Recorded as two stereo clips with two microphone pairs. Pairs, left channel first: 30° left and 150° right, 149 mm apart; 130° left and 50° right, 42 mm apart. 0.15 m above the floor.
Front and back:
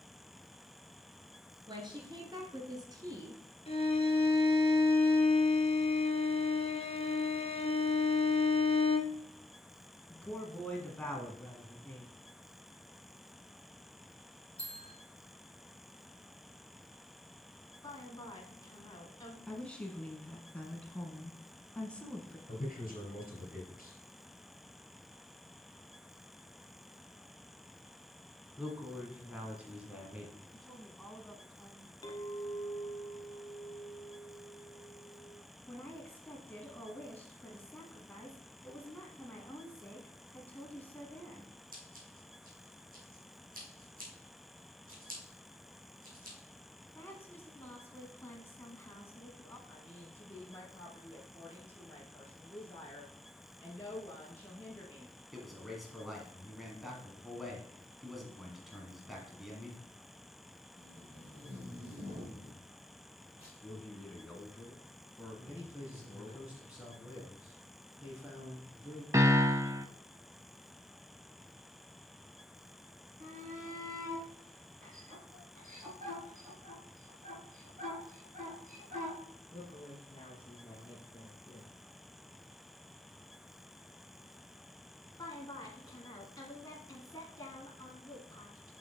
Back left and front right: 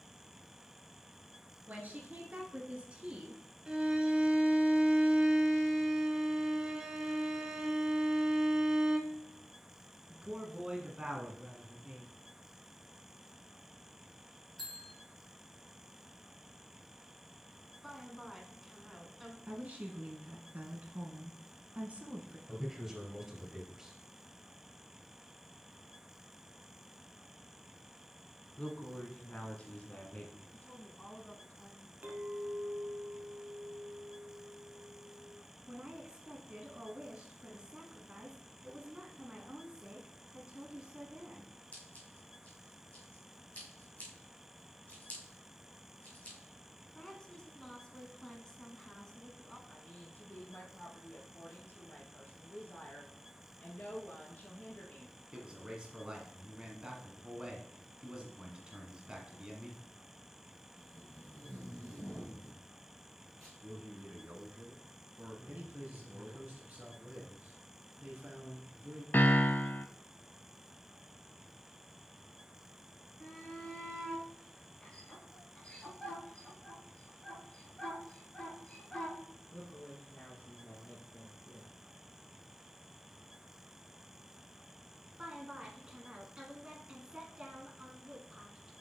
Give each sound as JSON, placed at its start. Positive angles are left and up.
{"t": 1.7, "sound": "a woman speaking", "azimuth_deg": -95, "distance_m": 1.9}
{"t": 3.7, "sound": "a violin", "azimuth_deg": 15, "distance_m": 0.7}
{"t": 10.1, "sound": "a man speaking", "azimuth_deg": -30, "distance_m": 1.1}
{"t": 14.6, "sound": "a bell", "azimuth_deg": 55, "distance_m": 1.6}
{"t": 17.8, "sound": "a woman speaking", "azimuth_deg": 45, "distance_m": 1.6}
{"t": 19.5, "sound": "a woman speaking", "azimuth_deg": -45, "distance_m": 1.5}
{"t": 22.5, "sound": "a man speaking", "azimuth_deg": 30, "distance_m": 2.5}
{"t": 28.6, "sound": "a woman speaking", "azimuth_deg": 140, "distance_m": 1.7}
{"t": 30.5, "sound": "a woman speaking", "azimuth_deg": 120, "distance_m": 1.3}
{"t": 32.0, "sound": "a clink", "azimuth_deg": -15, "distance_m": 0.9}
{"t": 35.7, "sound": "a woman speaking", "azimuth_deg": -25, "distance_m": 1.0}
{"t": 41.7, "sound": "scissors", "azimuth_deg": -175, "distance_m": 3.0}
{"t": 47.0, "sound": "a woman speaking", "azimuth_deg": 85, "distance_m": 1.4}
{"t": 49.7, "sound": "a woman speaking", "azimuth_deg": 105, "distance_m": 1.7}
{"t": 55.3, "sound": "a man speaking", "azimuth_deg": -60, "distance_m": 1.7}
{"t": 60.8, "sound": "tape being pulled", "azimuth_deg": -150, "distance_m": 4.0}
{"t": 63.6, "sound": "a man speaking", "azimuth_deg": -55, "distance_m": 1.5}
{"t": 65.4, "sound": "a man speaking", "azimuth_deg": -75, "distance_m": 1.5}
{"t": 69.1, "sound": "a piano", "azimuth_deg": 145, "distance_m": 0.5}
{"t": 73.2, "sound": "a shout", "azimuth_deg": -165, "distance_m": 3.0}
{"t": 79.5, "sound": "a woman speaking", "azimuth_deg": 90, "distance_m": 1.6}
{"t": 85.2, "sound": "a woman speaking", "azimuth_deg": 0, "distance_m": 1.2}